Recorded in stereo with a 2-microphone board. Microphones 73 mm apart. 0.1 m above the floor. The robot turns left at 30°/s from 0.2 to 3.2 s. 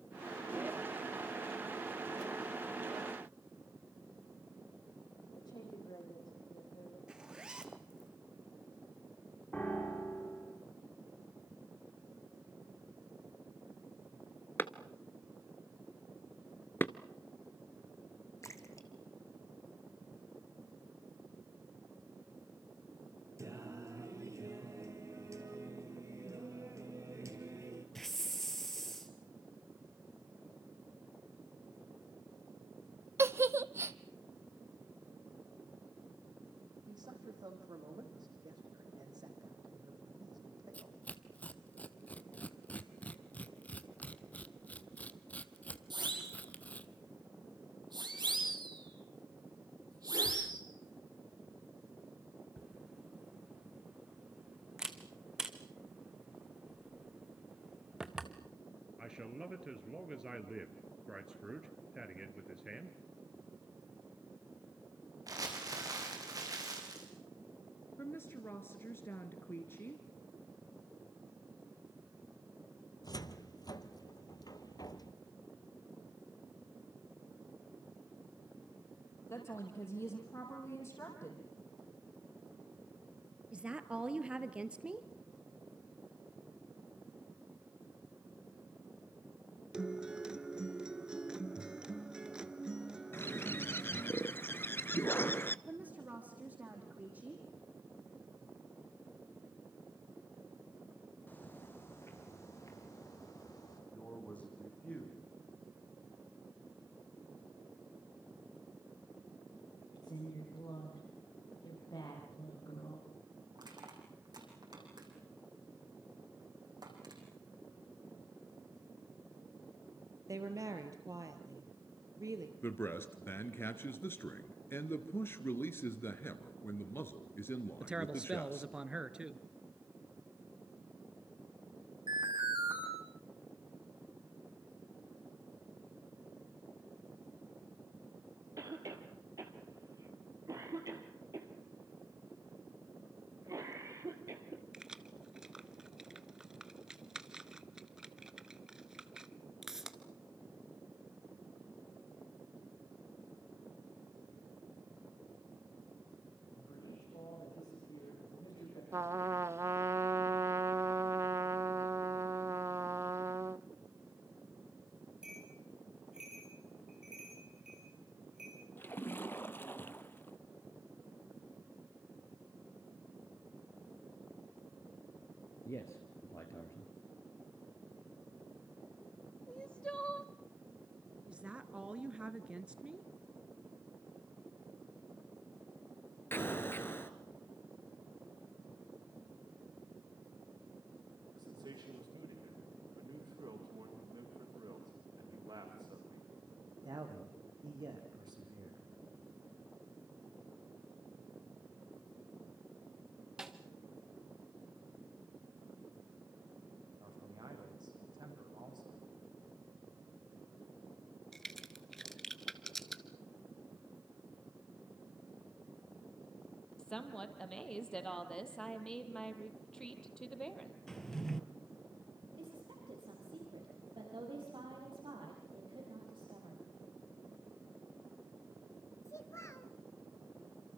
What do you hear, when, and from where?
5.3 s a woman speaking: 65° left (ahead or behind), 7 m
7.1 s a zipper: 10° right (ahead or behind), 1.2 m
9.5 s a piano: 20° left (ahead or behind), 6 m
14.6 s a clap: 25° left (ahead or behind), 0.9 m
18.4 s a splash: 45° left (ahead or behind), 1.6 m
23.4 s singing: 40° right (ahead or behind), 2.5 m
27.9 s a hiss: 5° left (ahead or behind), 2.5 m
33.2 s a giggle: 35° right (ahead or behind), 0.7 m
36.9 s a man speaking: 60° right (ahead or behind), 5 m
40.7 s tearing paper: 20° left (ahead or behind), 0.9 m
45.9 s a siren: 70° right (ahead or behind), 5.5 m; by 50.6 s 50° right (ahead or behind), 4.5 m
52.6 s a camera shutter: 5° right (ahead or behind), 1.8 m
59.0 s a man speaking: 10° right (ahead or behind), 1.4 m
65.3 s crumpling: 45° right (ahead or behind), 7.5 m
68.0 s a woman speaking: 30° left (ahead or behind), 1.5 m
73.0 s a cupboard door: 55° left (ahead or behind), 0.8 m
79.3 s a woman speaking: 35° left (ahead or behind), 4.5 m
83.5 s a woman speaking: 15° right (ahead or behind), 1.7 m
89.7 s a guitar: 10° right (ahead or behind), 0.9 m
93.1 s a bird: 30° left (ahead or behind), 0.5 m
95.7 s a woman speaking: 25° right (ahead or behind), 4.5 m
101.3 s footsteps: 25° left (ahead or behind), 5 m; by 103.8 s 50° left (ahead or behind), 7.5 m
103.9 s a man speaking: 20° left (ahead or behind), 7 m
109.9 s a woman speaking: 55° left (ahead or behind), 8 m
113.5 s crushing: 65° right (ahead or behind), 6.5 m
120.3 s a woman speaking: 45° right (ahead or behind), 2.5 m
122.6 s a man speaking: 30° left (ahead or behind), 1.9 m
127.8 s a man speaking: 15° right (ahead or behind), 1.3 m
132.1 s an alarm: 75° right (ahead or behind), 7 m
138.6 s a cough: 40° right (ahead or behind), 3 m
144.7 s keys jangling: 10° right (ahead or behind), 1.0 m
149.6 s a pop: 5° right (ahead or behind), 1.7 m
156.5 s a man speaking: 60° left (ahead or behind), 8.5 m
158.9 s a trumpet: 35° right (ahead or behind), 0.5 m
165.2 s a bell: 10° right (ahead or behind), 10 m
168.8 s a splash: 25° left (ahead or behind), 0.6 m
175.7 s a man speaking: 40° left (ahead or behind), 1.6 m
179.5 s crying: 15° left (ahead or behind), 0.9 m
181.3 s a woman speaking: 15° right (ahead or behind), 1.2 m
186.3 s an explosion: 30° left (ahead or behind), 1.6 m
191.3 s a man speaking: 65° right (ahead or behind), 7.5 m
196.8 s a man speaking: 60° right (ahead or behind), 6 m
203.4 s a snare drum: 10° right (ahead or behind), 2 m
207.0 s a man speaking: 70° right (ahead or behind), 6.5 m
211.3 s a crack: 5° left (ahead or behind), 1.4 m
216.8 s a woman speaking: 10° left (ahead or behind), 3 m
220.9 s a drawer: 5° left (ahead or behind), 1.3 m
222.4 s a woman speaking: 80° right, 9 m
229.1 s a child speaking: 40° left (ahead or behind), 1.0 m